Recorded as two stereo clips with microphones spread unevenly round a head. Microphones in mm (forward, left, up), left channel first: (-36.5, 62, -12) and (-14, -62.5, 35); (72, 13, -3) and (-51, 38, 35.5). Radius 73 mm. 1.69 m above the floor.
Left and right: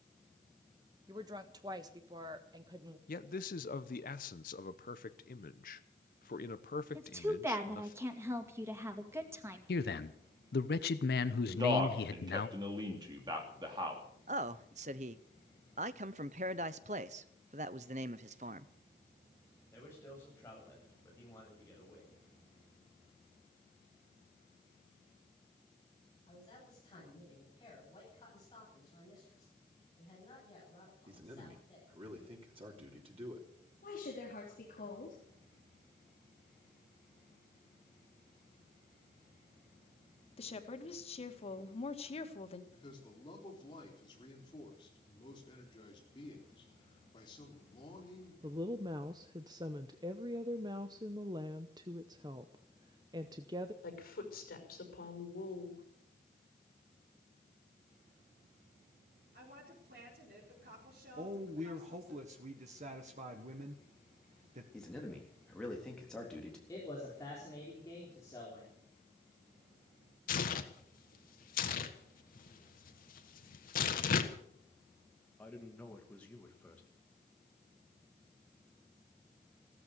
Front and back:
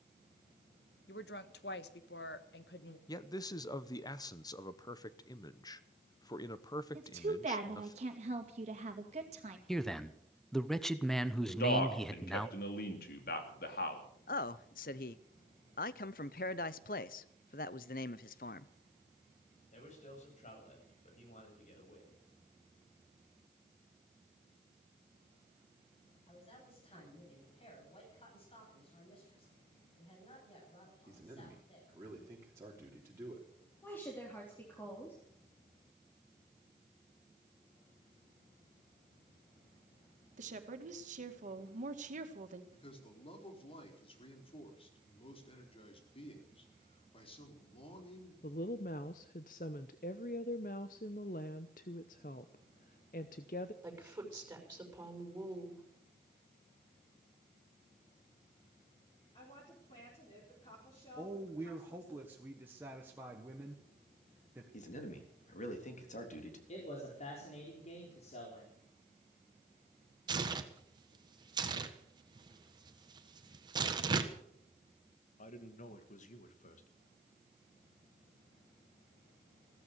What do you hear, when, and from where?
1.1 s a woman speaking: 30° right, 1.3 m
3.1 s a man speaking: 55° left, 0.8 m
7.0 s a woman speaking: 145° right, 2.5 m
9.7 s a man speaking: 80° left, 0.9 m
11.5 s a man speaking: 20° right, 3 m
14.3 s a man speaking: 40° right, 0.7 m
19.7 s a man speaking: 25° left, 7.5 m
26.3 s a man speaking: 35° left, 9.5 m
31.1 s a man speaking: 120° right, 3 m
33.8 s a woman speaking: 65° left, 3.5 m
40.4 s a woman speaking: 145° left, 2 m
42.7 s a man speaking: 35° left, 4.5 m
48.4 s a woman speaking: 50° right, 0.7 m
53.8 s a woman speaking: 95° left, 5.5 m
59.3 s a woman speaking: 70° right, 4.5 m
61.2 s a man speaking: 115° right, 1.6 m
64.7 s a man speaking: 15° left, 3.5 m
66.7 s a man speaking: 25° left, 4.5 m
70.3 s tearing paper: 115° left, 1.5 m
75.4 s a man speaking: 15° left, 2 m